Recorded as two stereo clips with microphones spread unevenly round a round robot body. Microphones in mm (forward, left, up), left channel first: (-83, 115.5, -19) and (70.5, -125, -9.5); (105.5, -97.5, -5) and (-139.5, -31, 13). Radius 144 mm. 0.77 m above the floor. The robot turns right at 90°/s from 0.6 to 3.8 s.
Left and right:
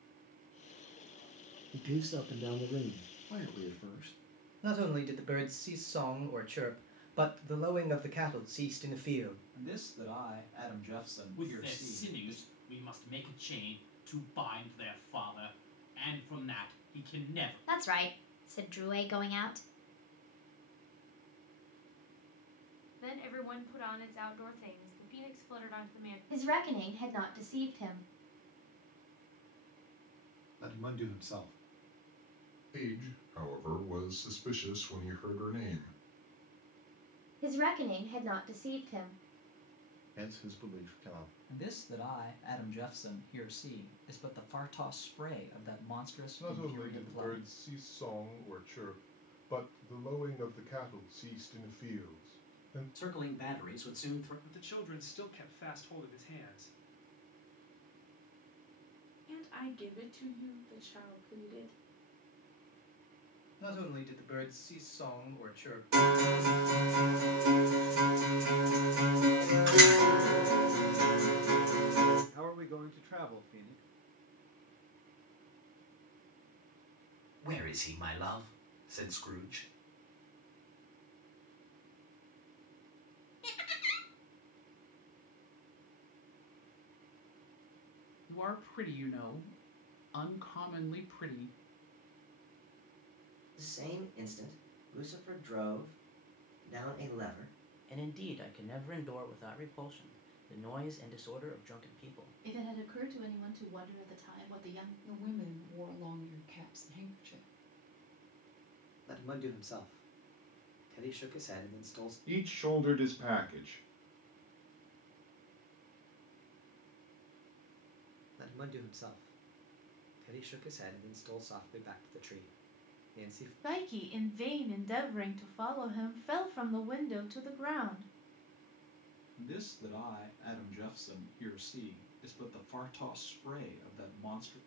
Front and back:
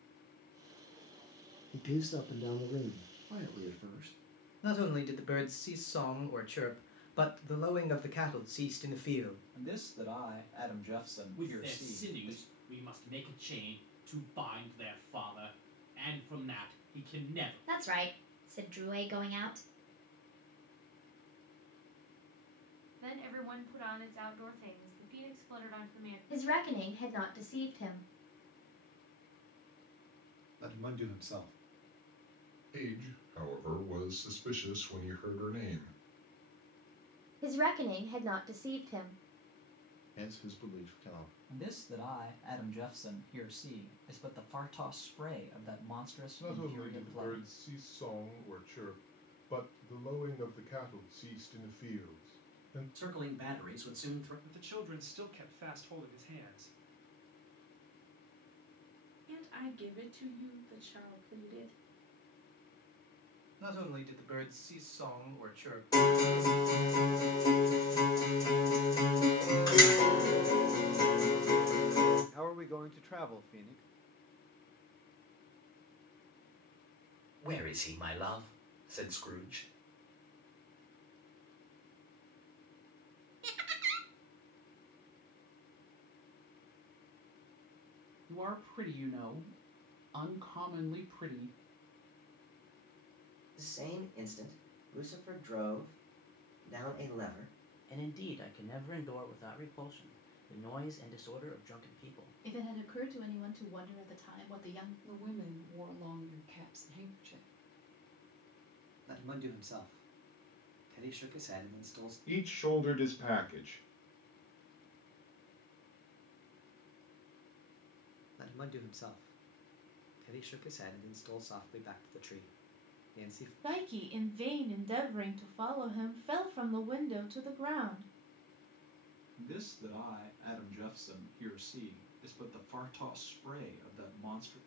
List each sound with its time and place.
1.7 s a man speaking: 35° right, 0.5 m; by 4.2 s 150° left, 0.5 m
4.6 s a man speaking: 5° right, 0.7 m
9.5 s a man speaking: 120° right, 1.7 m
11.4 s a man speaking: 110° left, 0.9 m
17.7 s a woman speaking: 105° left, 0.6 m
23.0 s a woman speaking: 140° left, 0.8 m
26.3 s a woman speaking: 45° right, 1.3 m
30.6 s a man speaking: 145° right, 1.8 m
32.7 s a man speaking: 140° right, 2 m
37.4 s a woman speaking: 120° right, 0.7 m
40.2 s a man speaking: 20° left, 0.5 m
41.5 s a man speaking: 75° left, 0.6 m
46.4 s a man speaking: 45° left, 0.5 m
53.0 s a man speaking: 175° left, 1.5 m
54.4 s a man speaking: 165° left, 0.9 m
59.3 s a woman speaking: 150° right, 1.5 m
63.6 s a man speaking: straight behind, 1.2 m
65.9 s a guitar: 90° right, 1.4 m
72.3 s a man speaking: 100° right, 0.6 m
77.4 s a man speaking: 110° right, 2.5 m
83.4 s laughter: 175° right, 0.6 m
88.3 s a woman speaking: 90° left, 0.6 m
93.6 s a man speaking: 115° right, 1.7 m
97.9 s a man speaking: 40° left, 0.5 m
102.4 s a woman speaking: 75° right, 1.0 m
105.0 s a woman speaking: 130° right, 2 m
109.1 s a man speaking: 145° right, 1.5 m
112.3 s a man speaking: 5° right, 0.8 m
118.4 s a man speaking: 15° right, 0.6 m
123.6 s a woman speaking: 150° right, 0.7 m
129.4 s a man speaking: 170° left, 1.5 m